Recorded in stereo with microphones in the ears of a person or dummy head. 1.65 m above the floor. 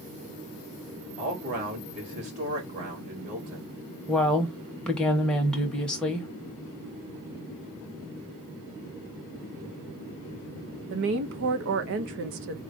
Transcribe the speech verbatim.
All ground is historic ground in Milton. Well, began the man dubiously. The main port or entrance to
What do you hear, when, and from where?
1.2 s a man speaking: 40° right (ahead or behind), 3 m
4.1 s a woman speaking: 5° left (ahead or behind), 1.0 m
10.9 s a woman speaking: 65° right (ahead or behind), 0.8 m